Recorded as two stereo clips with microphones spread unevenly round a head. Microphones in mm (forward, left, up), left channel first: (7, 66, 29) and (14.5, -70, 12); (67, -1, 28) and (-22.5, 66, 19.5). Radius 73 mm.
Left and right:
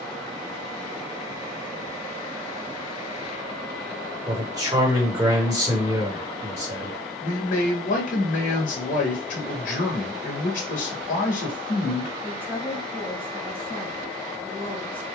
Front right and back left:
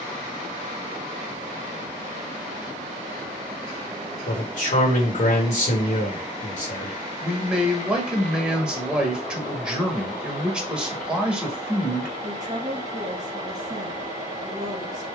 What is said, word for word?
What a charming grand seigneur, he said. We may liken man's life to a journey in which the supplies of food... The troubled voice of the sun arose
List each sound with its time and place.
4.3 s a man speaking: 15° right, 1.0 m
7.2 s a man speaking: 60° left, 1.3 m
12.2 s a woman speaking: 160° right, 0.9 m